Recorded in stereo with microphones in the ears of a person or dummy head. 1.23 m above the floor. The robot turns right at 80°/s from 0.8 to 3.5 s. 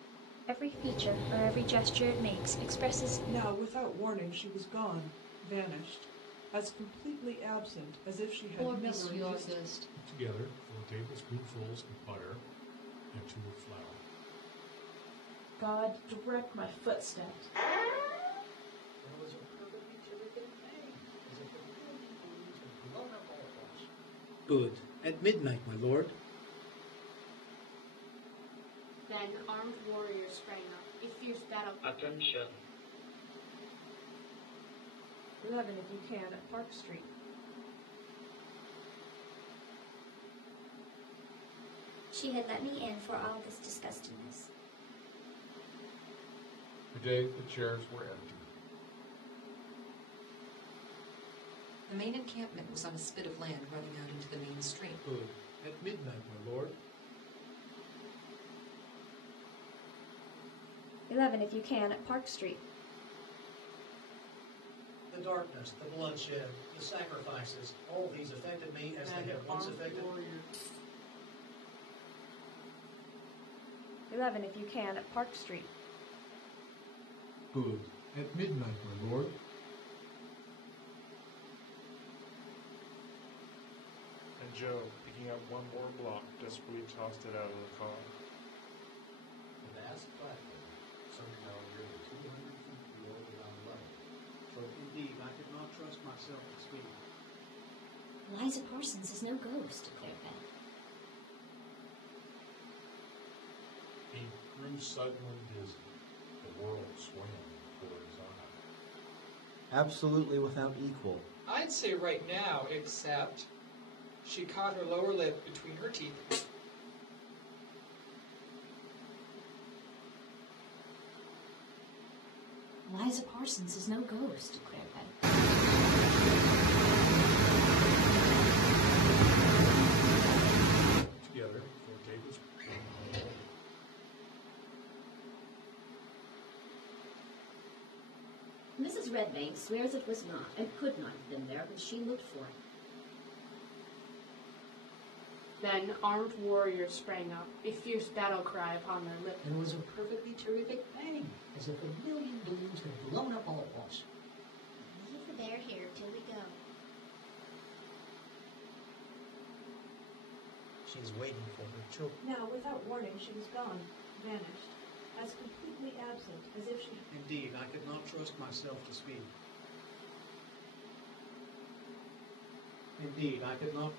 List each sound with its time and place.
0.5 s a woman speaking: 175° right, 0.6 m; by 3.2 s 15° left, 0.6 m
3.3 s a woman speaking: 15° right (ahead or behind), 1.0 m; by 9.6 s 35° right (ahead or behind), 1.0 m
8.6 s a woman speaking: 40° right (ahead or behind), 1.3 m
10.0 s a man speaking: 15° right (ahead or behind), 1.1 m
15.6 s a woman speaking: 60° right (ahead or behind), 1.0 m
17.6 s a squeak: 25° left (ahead or behind), 0.7 m
19.0 s a man speaking: 65° right (ahead or behind), 3 m
24.5 s a man speaking: 60° left (ahead or behind), 0.6 m
29.1 s a woman speaking: 70° right (ahead or behind), 1.8 m
31.8 s a man speaking: 60° left (ahead or behind), 0.5 m
35.4 s a woman speaking: 50° right (ahead or behind), 1.2 m
42.1 s a woman speaking: 50° right (ahead or behind), 1.4 m
46.9 s a man speaking: 15° left (ahead or behind), 0.9 m
51.9 s a woman speaking: 60° right (ahead or behind), 1.4 m
55.0 s a man speaking: 5° right (ahead or behind), 1.0 m
61.1 s a woman speaking: 70° left (ahead or behind), 0.5 m
65.1 s a man speaking: 30° right (ahead or behind), 2.5 m
69.0 s a woman speaking: 15° right (ahead or behind), 0.9 m
70.5 s a dropped coin: 10° left (ahead or behind), 1.3 m
74.1 s a woman speaking: 20° left (ahead or behind), 0.6 m
77.5 s a man speaking: 5° left (ahead or behind), 1.3 m
84.4 s a man speaking: 45° left (ahead or behind), 0.5 m
89.6 s a man speaking: 30° right (ahead or behind), 2.5 m
94.8 s a man speaking: 5° right (ahead or behind), 1.6 m
98.3 s a woman speaking: 30° right (ahead or behind), 1.0 m
104.1 s a man speaking: 40° right (ahead or behind), 3 m
109.7 s a man speaking: 60° right (ahead or behind), 0.6 m
111.5 s a woman speaking: 55° right (ahead or behind), 1.8 m
116.3 s a snare drum: 50° left (ahead or behind), 0.7 m
122.9 s a woman speaking: 10° right (ahead or behind), 1.7 m
125.2 s a hiss: 60° right (ahead or behind), 0.9 m
131.1 s a man speaking: 80° left, 0.6 m
132.6 s a drawer: 30° left (ahead or behind), 1.1 m
138.8 s a woman speaking: 15° right (ahead or behind), 2.5 m
145.6 s a woman speaking: 10° right (ahead or behind), 0.9 m
149.4 s a man speaking: 60° right (ahead or behind), 2 m
154.8 s a woman speaking: 65° right (ahead or behind), 0.9 m
160.9 s a man speaking: 20° left (ahead or behind), 0.6 m
162.2 s a woman speaking: 25° right (ahead or behind), 1.6 m
167.1 s a man speaking: 60° right (ahead or behind), 1.3 m
173.0 s a man speaking: 40° right (ahead or behind), 0.9 m